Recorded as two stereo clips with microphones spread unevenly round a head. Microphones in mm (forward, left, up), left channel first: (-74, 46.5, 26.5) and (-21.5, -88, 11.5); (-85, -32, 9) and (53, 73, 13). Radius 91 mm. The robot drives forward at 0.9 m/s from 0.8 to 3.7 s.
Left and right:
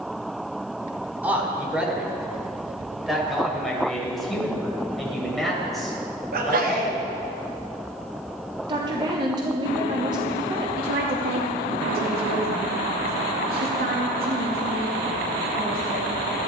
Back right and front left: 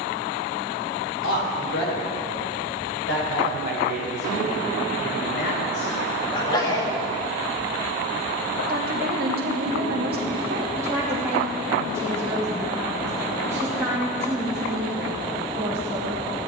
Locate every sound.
1.2 s a man speaking: 150° right, 3.5 m; by 7.2 s 160° right, 5.5 m
6.3 s a sneeze: 75° right, 3 m
8.7 s a woman speaking: 5° right, 3 m
10.8 s a woman speaking: 35° right, 2.5 m